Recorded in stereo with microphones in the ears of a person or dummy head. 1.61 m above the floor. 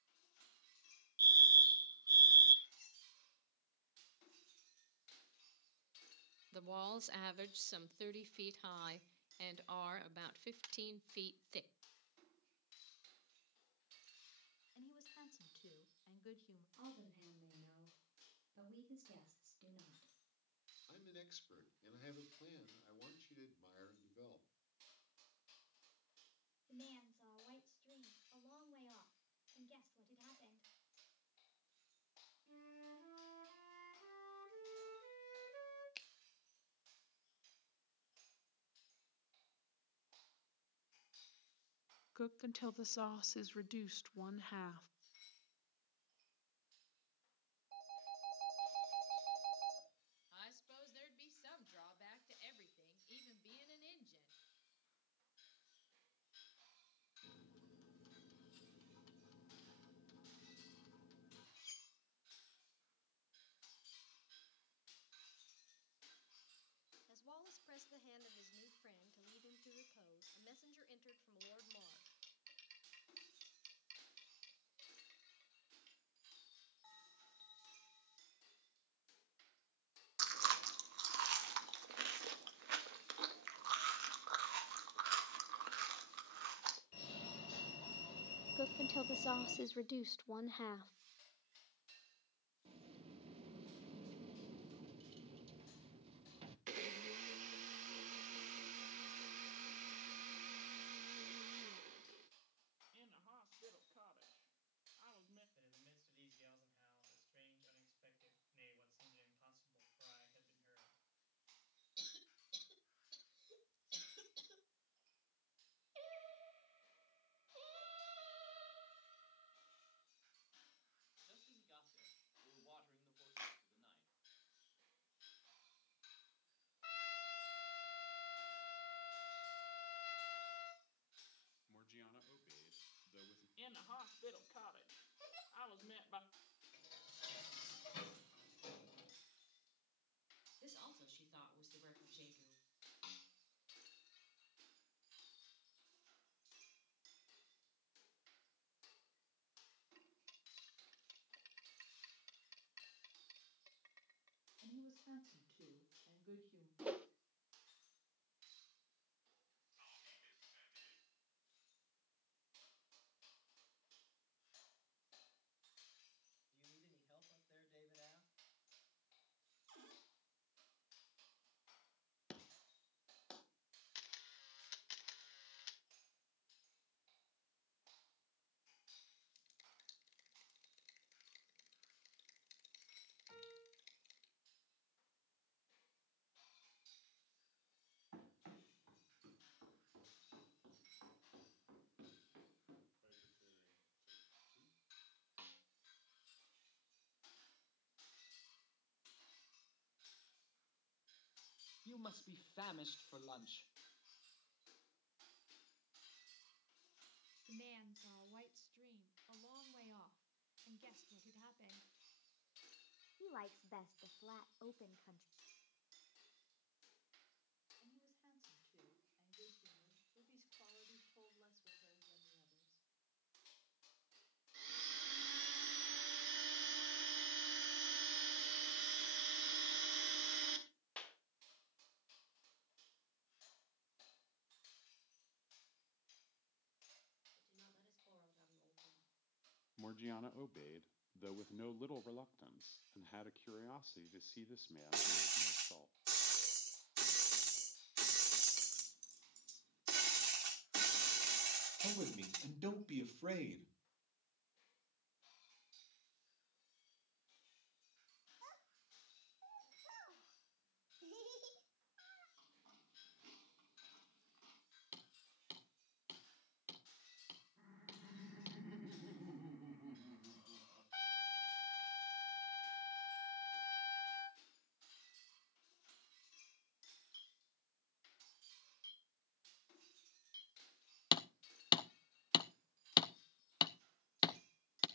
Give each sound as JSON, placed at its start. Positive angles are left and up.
{"t": 1.2, "sound": "a fire alarm", "side_deg": -20, "distance_m": 1.6}
{"t": 2.6, "sound": "cutlery clinking", "side_deg": 35, "distance_m": 2.5}
{"t": 6.5, "sound": "a woman speaking", "side_deg": -55, "distance_m": 0.7}
{"t": 10.6, "sound": "a ringtone", "side_deg": -40, "distance_m": 1.5}
{"t": 14.8, "sound": "a woman speaking", "side_deg": 75, "distance_m": 1.7}
{"t": 16.8, "sound": "a woman speaking", "side_deg": -65, "distance_m": 3.5}
{"t": 20.9, "sound": "a man speaking", "side_deg": 55, "distance_m": 3.5}
{"t": 26.7, "sound": "a woman speaking", "side_deg": 5, "distance_m": 9.0}
{"t": 32.5, "sound": "a flute", "side_deg": -60, "distance_m": 5.5}
{"t": 36.0, "sound": "a finger snap", "side_deg": 0, "distance_m": 0.7}
{"t": 42.1, "sound": "a woman speaking", "side_deg": 80, "distance_m": 0.6}
{"t": 47.7, "sound": "a phone ringing", "side_deg": -50, "distance_m": 2.0}
{"t": 50.3, "sound": "a woman speaking", "side_deg": 55, "distance_m": 2.0}
{"t": 57.2, "sound": "a microwave", "side_deg": 75, "distance_m": 1.0}
{"t": 61.6, "sound": "cutlery clinking", "side_deg": 20, "distance_m": 1.3}
{"t": 67.1, "sound": "a woman speaking", "side_deg": 80, "distance_m": 1.3}
{"t": 71.1, "sound": "cutlery clinking", "side_deg": -45, "distance_m": 5.0}
{"t": 76.8, "sound": "a bell", "side_deg": 5, "distance_m": 9.5}
{"t": 80.2, "sound": "chewing", "side_deg": -55, "distance_m": 0.9}
{"t": 86.9, "sound": "a fire alarm", "side_deg": 35, "distance_m": 6.5}
{"t": 88.6, "sound": "a woman speaking", "side_deg": 20, "distance_m": 0.6}
{"t": 92.7, "sound": "a sliding door", "side_deg": -35, "distance_m": 0.9}
{"t": 96.7, "sound": "a blender", "side_deg": -40, "distance_m": 0.6}
{"t": 102.9, "sound": "a woman speaking", "side_deg": -30, "distance_m": 1.0}
{"t": 105.5, "sound": "a man speaking", "side_deg": -55, "distance_m": 8.0}
{"t": 112.0, "sound": "a cough", "side_deg": -25, "distance_m": 8.0}
{"t": 116.0, "sound": "singing", "side_deg": -35, "distance_m": 1.1}
{"t": 121.3, "sound": "a man speaking", "side_deg": 0, "distance_m": 7.5}
{"t": 123.4, "sound": "a clap", "side_deg": -15, "distance_m": 6.5}
{"t": 126.8, "sound": "a trumpet", "side_deg": 55, "distance_m": 3.5}
{"t": 131.7, "sound": "a man speaking", "side_deg": 50, "distance_m": 2.5}
{"t": 133.6, "sound": "a woman speaking", "side_deg": 35, "distance_m": 2.5}
{"t": 135.2, "sound": "a giggle", "side_deg": -15, "distance_m": 4.0}
{"t": 136.7, "sound": "dishes clattering", "side_deg": 30, "distance_m": 9.0}
{"t": 140.6, "sound": "a woman speaking", "side_deg": -60, "distance_m": 6.0}
{"t": 143.0, "sound": "a snare drum", "side_deg": 60, "distance_m": 3.5}
{"t": 149.9, "sound": "cutlery clinking", "side_deg": -15, "distance_m": 2.0}
{"t": 154.6, "sound": "a woman speaking", "side_deg": -65, "distance_m": 3.0}
{"t": 156.8, "sound": "a whoosh", "side_deg": -10, "distance_m": 1.3}
{"t": 159.7, "sound": "whispering", "side_deg": -50, "distance_m": 7.5}
{"t": 166.5, "sound": "a man speaking", "side_deg": 5, "distance_m": 9.5}
{"t": 169.7, "sound": "a cupboard door", "side_deg": -65, "distance_m": 4.0}
{"t": 172.3, "sound": "an explosion", "side_deg": 5, "distance_m": 2.0}
{"t": 173.9, "sound": "a camera shutter", "side_deg": 60, "distance_m": 0.9}
{"t": 179.3, "sound": "a finger snap", "side_deg": 45, "distance_m": 5.0}
{"t": 183.3, "sound": "a piano", "side_deg": -5, "distance_m": 8.5}
{"t": 188.1, "sound": "running footsteps", "side_deg": -60, "distance_m": 3.5}
{"t": 193.0, "sound": "tearing paper", "side_deg": -90, "distance_m": 4.5}
{"t": 195.4, "sound": "a snare drum", "side_deg": -10, "distance_m": 1.7}
{"t": 201.8, "sound": "a man speaking", "side_deg": 25, "distance_m": 1.7}
{"t": 207.5, "sound": "a woman speaking", "side_deg": -60, "distance_m": 1.7}
{"t": 213.2, "sound": "a woman speaking", "side_deg": 55, "distance_m": 0.7}
{"t": 217.8, "sound": "a woman speaking", "side_deg": -15, "distance_m": 4.0}
{"t": 224.5, "sound": "a blender", "side_deg": -65, "distance_m": 3.0}
{"t": 231.0, "sound": "a clap", "side_deg": 5, "distance_m": 1.9}
{"t": 237.4, "sound": "a woman speaking", "side_deg": -25, "distance_m": 8.0}
{"t": 239.8, "sound": "a man speaking", "side_deg": 10, "distance_m": 0.5}
{"t": 244.9, "sound": "breaking glass", "side_deg": -60, "distance_m": 2.5}
{"t": 251.8, "sound": "a man speaking", "side_deg": -35, "distance_m": 3.0}
{"t": 258.4, "sound": "a child speaking", "side_deg": -75, "distance_m": 1.5}
{"t": 262.4, "sound": "footsteps", "side_deg": -65, "distance_m": 6.5}
{"t": 264.9, "sound": "hammering", "side_deg": -15, "distance_m": 3.0}
{"t": 267.6, "sound": "laughter", "side_deg": -20, "distance_m": 9.5}
{"t": 270.9, "sound": "a trumpet", "side_deg": 15, "distance_m": 1.0}
{"t": 277.1, "sound": "a clink", "side_deg": -20, "distance_m": 6.0}
{"t": 281.1, "sound": "hammering", "side_deg": 30, "distance_m": 0.6}